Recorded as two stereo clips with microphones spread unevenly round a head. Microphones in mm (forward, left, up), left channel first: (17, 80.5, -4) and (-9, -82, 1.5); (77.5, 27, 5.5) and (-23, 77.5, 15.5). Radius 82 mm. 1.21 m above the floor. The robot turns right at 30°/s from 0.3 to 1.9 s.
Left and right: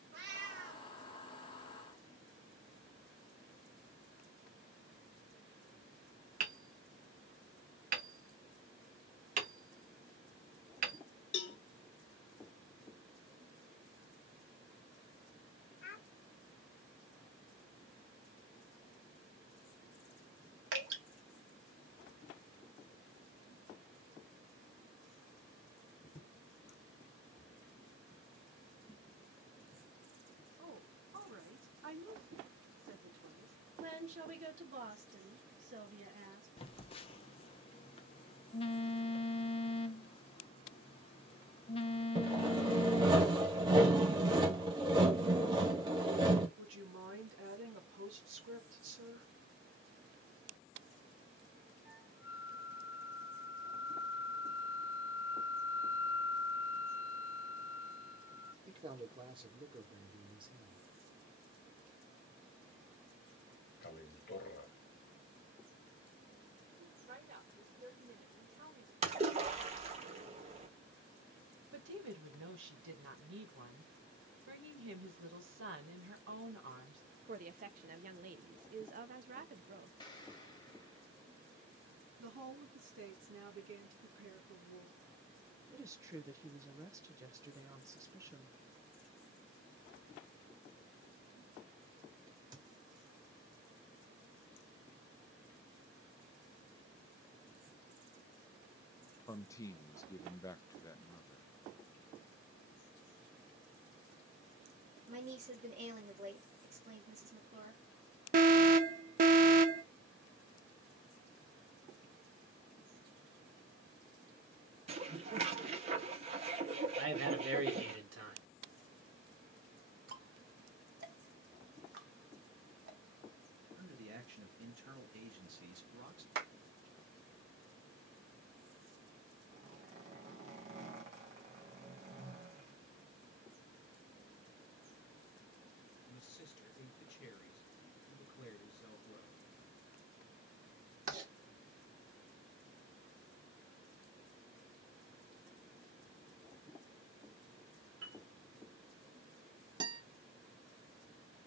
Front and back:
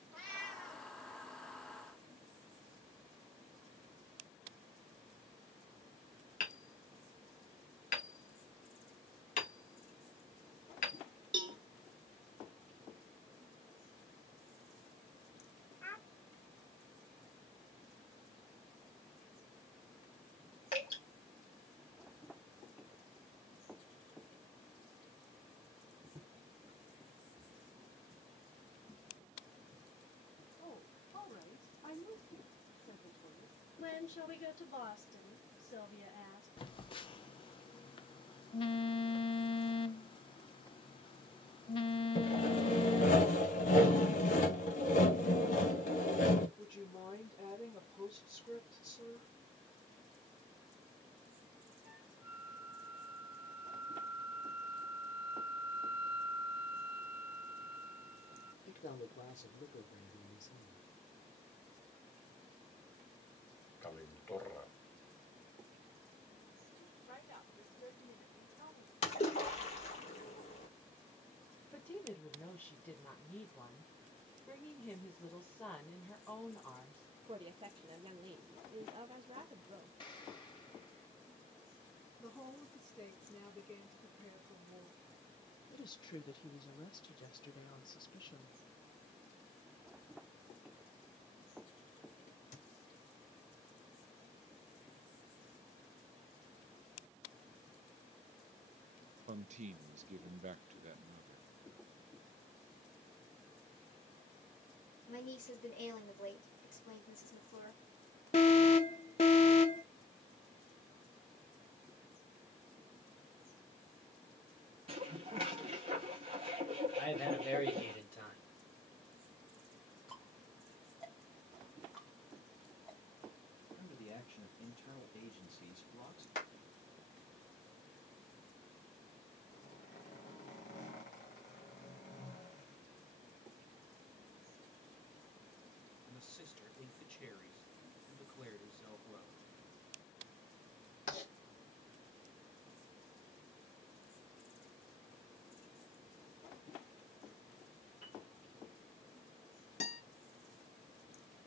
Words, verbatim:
When shall we go to Boston? Sylvia asked. Would you mind adding a postscript, sir? He found a glass of liquor brandy in his hand. Kalintorra. Right up this third minute and tell me. But David would know she did not need one. Bringing him his little son in her own arms, for the affection of young ladies is of as rapid growth. The whole of the states now began to prepare for war. It is true that he was arrested yesterday on suspicion. Fantine was given back to that mother. My niece has been ailing of late, explained Missus McClure. I have had a variegated time. Under the action of internal agencies, rocks... and the sister ate the cherries and declared herself well again.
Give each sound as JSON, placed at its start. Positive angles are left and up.
{"t": 0.1, "sound": "a cat meowing", "azimuth_deg": -120, "distance_m": 1.4}
{"t": 6.4, "sound": "hammering", "azimuth_deg": -55, "distance_m": 1.3}
{"t": 11.3, "sound": "a cowbell", "azimuth_deg": 110, "distance_m": 0.9}
{"t": 15.8, "sound": "a child speaking", "azimuth_deg": 45, "distance_m": 0.9}
{"t": 20.7, "sound": "dripping", "azimuth_deg": -85, "distance_m": 1.8}
{"t": 26.0, "sound": "footsteps", "azimuth_deg": 130, "distance_m": 1.7}
{"t": 30.6, "sound": "a woman speaking", "azimuth_deg": -90, "distance_m": 1.5}
{"t": 33.8, "sound": "a woman speaking", "azimuth_deg": -50, "distance_m": 1.9}
{"t": 36.6, "sound": "a phone buzzing", "azimuth_deg": 20, "distance_m": 0.5}
{"t": 42.1, "sound": "sawing", "azimuth_deg": -35, "distance_m": 1.2}
{"t": 46.6, "sound": "a woman speaking", "azimuth_deg": -95, "distance_m": 2.0}
{"t": 51.9, "sound": "a flute", "azimuth_deg": 85, "distance_m": 1.3}
{"t": 58.6, "sound": "a man speaking", "azimuth_deg": -40, "distance_m": 1.5}
{"t": 63.8, "sound": "a man speaking", "azimuth_deg": 45, "distance_m": 1.4}
{"t": 66.8, "sound": "a woman speaking", "azimuth_deg": -50, "distance_m": 2.5}
{"t": 69.0, "sound": "a splash", "azimuth_deg": -60, "distance_m": 1.2}
{"t": 71.7, "sound": "a woman speaking", "azimuth_deg": -105, "distance_m": 1.8}
{"t": 77.3, "sound": "a woman speaking", "azimuth_deg": -140, "distance_m": 0.6}
{"t": 80.0, "sound": "an explosion", "azimuth_deg": 20, "distance_m": 1.5}
{"t": 82.2, "sound": "a woman speaking", "azimuth_deg": -110, "distance_m": 2.0}
{"t": 85.7, "sound": "a woman speaking", "azimuth_deg": -35, "distance_m": 0.7}
{"t": 92.3, "sound": "a crack", "azimuth_deg": -35, "distance_m": 1.4}
{"t": 99.3, "sound": "a man speaking", "azimuth_deg": 150, "distance_m": 0.5}
{"t": 105.1, "sound": "a woman speaking", "azimuth_deg": -50, "distance_m": 2.0}
{"t": 108.3, "sound": "an alarm", "azimuth_deg": -75, "distance_m": 0.6}
{"t": 114.9, "sound": "dishes clattering", "azimuth_deg": -150, "distance_m": 0.8}
{"t": 117.0, "sound": "a man speaking", "azimuth_deg": -100, "distance_m": 2.0}
{"t": 120.1, "sound": "ticking", "azimuth_deg": -120, "distance_m": 1.3}
{"t": 123.8, "sound": "a man speaking", "azimuth_deg": -80, "distance_m": 1.5}
{"t": 126.3, "sound": "a clap", "azimuth_deg": -70, "distance_m": 1.9}
{"t": 129.5, "sound": "a zipper", "azimuth_deg": -55, "distance_m": 1.7}
{"t": 136.1, "sound": "a man speaking", "azimuth_deg": 55, "distance_m": 1.6}
{"t": 141.1, "sound": "writing", "azimuth_deg": -55, "distance_m": 2.0}
{"t": 148.0, "sound": "a piano", "azimuth_deg": -85, "distance_m": 2.0}
{"t": 149.8, "sound": "a guitar", "azimuth_deg": -45, "distance_m": 1.1}